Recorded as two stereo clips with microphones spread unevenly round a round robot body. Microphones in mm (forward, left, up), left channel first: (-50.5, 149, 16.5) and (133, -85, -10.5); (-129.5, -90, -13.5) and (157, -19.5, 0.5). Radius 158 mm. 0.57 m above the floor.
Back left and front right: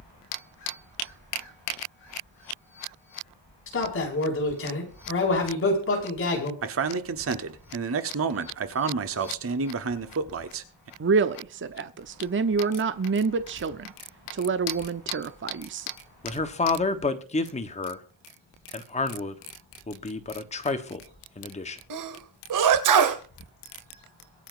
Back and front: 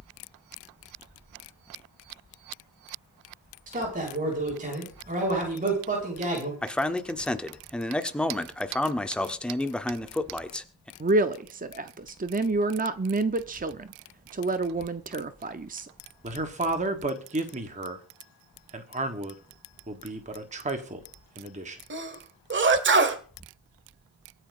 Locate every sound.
3.7 s a man speaking: 80° left, 6 m
6.6 s a man speaking: 80° right, 1.2 m
11.0 s a woman speaking: 40° right, 0.8 m
16.2 s a man speaking: 70° left, 1.3 m
21.9 s a sneeze: 40° right, 1.9 m